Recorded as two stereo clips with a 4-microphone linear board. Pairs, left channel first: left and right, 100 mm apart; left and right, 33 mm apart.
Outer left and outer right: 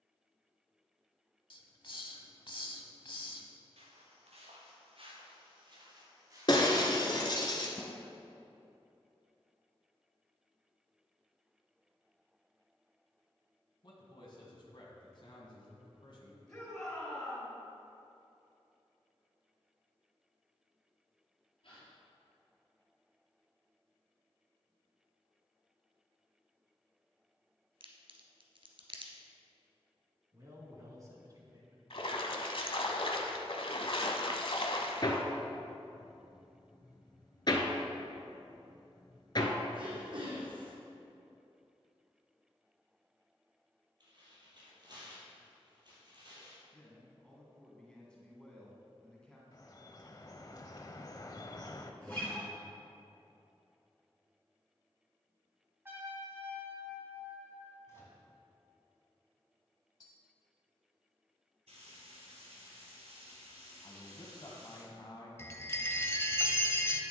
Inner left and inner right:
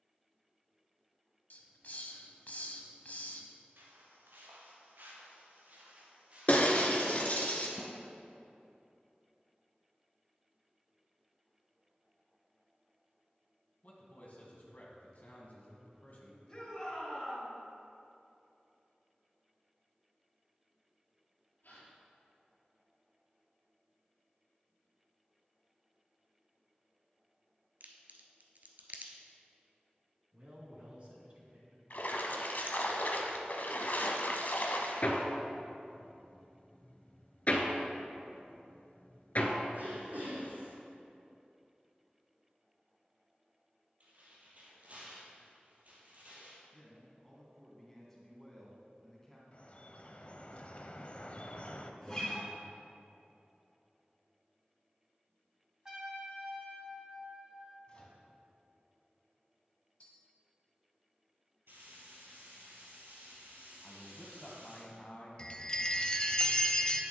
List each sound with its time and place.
1.5 s a hiss: 55° left (ahead or behind), 0.9 m
3.8 s footsteps: 85° right, 3 m; by 7.3 s 25° right (ahead or behind), 4 m
6.5 s breaking glass: 45° left (ahead or behind), 1.4 m
7.8 s a snare drum: 5° left (ahead or behind), 1.1 m
13.8 s a man speaking: 50° left (ahead or behind), 2.5 m
16.5 s a shout: 10° left (ahead or behind), 3 m
21.6 s a gasp: 55° left (ahead or behind), 3 m
27.8 s a crack: 60° right (ahead or behind), 1.2 m
30.3 s a man speaking: 35° right (ahead or behind), 2.5 m
31.9 s a splash: 60° left (ahead or behind), 0.9 m
35.0 s hammering: 45° left (ahead or behind), 1.1 m
39.7 s throat clearing: 55° right (ahead or behind), 3 m
44.0 s tearing paper: 45° right (ahead or behind), 3 m
46.7 s a man speaking: 10° left (ahead or behind), 2.5 m
49.5 s dripping: 40° left (ahead or behind), 0.6 m
52.0 s a guitar: 20° left (ahead or behind), 2.5 m
55.9 s a trumpet: 20° right (ahead or behind), 2.5 m
57.9 s a microwave: 25° left (ahead or behind), 1.9 m
60.0 s tapping: 45° left (ahead or behind), 1.4 m
61.7 s frying: 85° right, 2.5 m
63.8 s a man speaking: 45° left (ahead or behind), 1.9 m
65.4 s a chime: 25° left (ahead or behind), 0.7 m